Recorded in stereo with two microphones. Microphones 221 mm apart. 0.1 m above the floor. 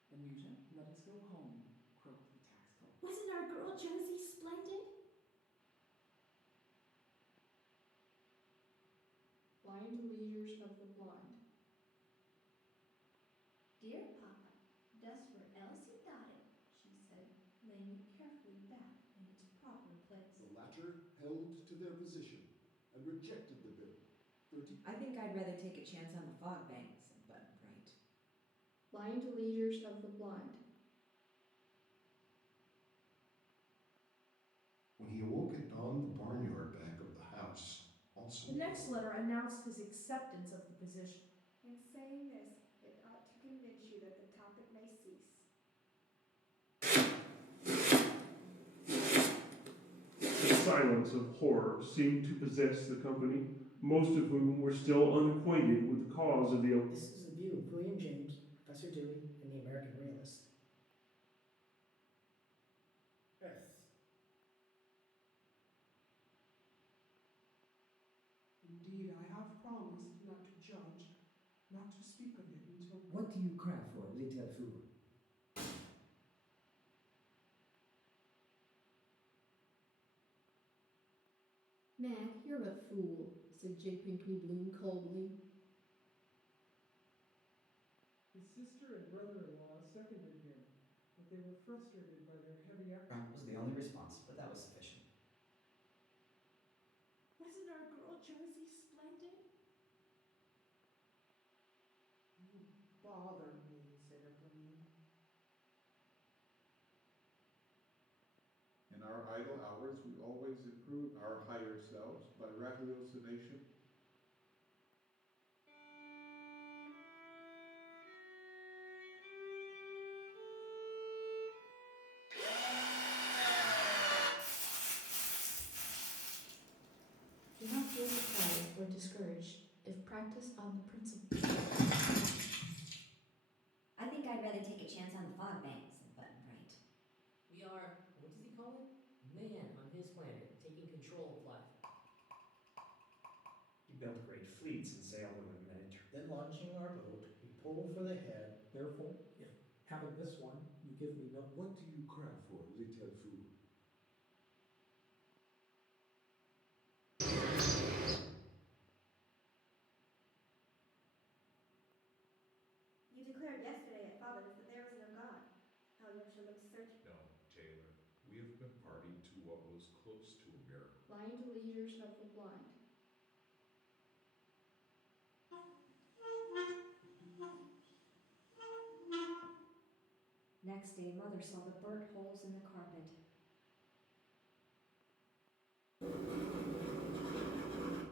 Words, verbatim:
Anjuta, let us go home, croaked the tax collector. Wasn't our girl Josie splendid? Blind leaders of the blind. Dear Papa, that's where Elsie died, she said, laying it carefully back in its proper place. The latter held to their position and rejected the bill. thirty I think I'd rather take a chance on the fog bank, said Button Bright. Blind leaders of the blind. When he awoke at dawn, the barnyard back of the house also... The next letter announced his acceptance of the position. In saying this, it ought to convince you that the topic may cease. The silence of horror seemed to possess the company, most of whom were still unacquainted with the cause of the... This is the view of William James, Professor Dewey, and the American Realist. Earth. Indeed, I have promised not to judge, not to speak of it until... What do you cry for, little fool? Mac, you're a fool, said J. Pinkney Bloom coldly. His sister and brother-in-law seconded him, but they were frustrated by their heavy accent. That was the only response, but that was sufficient. Wasn't our girl Josie splendid? You bother me, said Evelyn. In our idle hours, we always improve our higher selves by ratiocination. Do not feel surprised or discouraged if practiced on the principle. I think I'd rather take a chance on the fog bank, said Button Bright. We are, what does he call it? Man on his planet, taking control of life. He built great fleets and sailed in the Mediterranean. Then launching our boat, we pull for the head. Therefore, if having this one, you give me no... What do you cry for, little fool? You declared yesterday at Father's that there is no God. How you should look certain. No, Taylor. We have been party to what was close to a miracle. Blind leaders of the blind. Next day, Mother saw the burnt holes in the carpet.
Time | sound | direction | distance
0.1 | a woman speaking | 40° left (ahead or behind) | 1.5 m
3.0 | a woman speaking | 25° left (ahead or behind) | 1.4 m
9.6 | a woman speaking | 30° left (ahead or behind) | 1.9 m
13.8 | a woman speaking | 45° left (ahead or behind) | 2.0 m
20.4 | a man speaking | 25° left (ahead or behind) | 1.4 m
24.8 | a woman speaking | 25° right (ahead or behind) | 1.5 m
28.9 | a woman speaking | centre (ahead or behind) | 1.2 m
35.0 | a man speaking | 40° left (ahead or behind) | 1.8 m
38.5 | a woman speaking | 40° left (ahead or behind) | 1.3 m
41.6 | a woman speaking | 15° left (ahead or behind) | 1.3 m
46.8 | chopping | 40° right (ahead or behind) | 0.6 m
50.4 | a man speaking | 35° left (ahead or behind) | 1.4 m
56.9 | a man speaking | 20° left (ahead or behind) | 1.8 m
63.4 | a man speaking | 40° left (ahead or behind) | 1.9 m
68.6 | a woman speaking | 30° left (ahead or behind) | 2.0 m
73.1 | a man speaking | 25° right (ahead or behind) | 1.2 m
75.6 | a gunshot | 40° left (ahead or behind) | 1.4 m
82.0 | a woman speaking | 35° right (ahead or behind) | 1.3 m
88.3 | a woman speaking | 35° left (ahead or behind) | 1.2 m
93.1 | a man speaking | 30° left (ahead or behind) | 2 m
97.4 | a woman speaking | 5° left (ahead or behind) | 1.4 m
102.4 | a woman speaking | 10° right (ahead or behind) | 1.2 m
108.9 | a man speaking | 20° right (ahead or behind) | 1.2 m
115.7 | a violin | 10° right (ahead or behind) | 1.0 m
122.3 | a drill | 50° left (ahead or behind) | 1.9 m
124.4 | crumpling | 30° left (ahead or behind) | 1.0 m
127.6 | a woman speaking | centre (ahead or behind) | 1.4 m
131.3 | crumpling | 40° left (ahead or behind) | 0.8 m
134.0 | a woman speaking | 30° left (ahead or behind) | 1.9 m
137.5 | a man speaking | 35° left (ahead or behind) | 1.9 m
141.8 | a rattle | 45° left (ahead or behind) | 0.8 m
143.9 | a man speaking | 25° left (ahead or behind) | 1.9 m
146.1 | a man speaking | 30° left (ahead or behind) | 1.9 m
148.7 | a man speaking | 35° left (ahead or behind) | 1.2 m
151.5 | a man speaking | 20° left (ahead or behind) | 1.3 m
157.2 | a bird | 45° right (ahead or behind) | 0.6 m
163.1 | a woman speaking | 15° left (ahead or behind) | 1.4 m
167.0 | a man speaking | 5° right (ahead or behind) | 1.4 m
171.1 | a woman speaking | 5° left (ahead or behind) | 1.4 m
175.5 | a squeak | 75° left (ahead or behind) | 0.9 m
180.6 | a woman speaking | 40° left (ahead or behind) | 1.5 m
186.0 | writing | 25° left (ahead or behind) | 1.3 m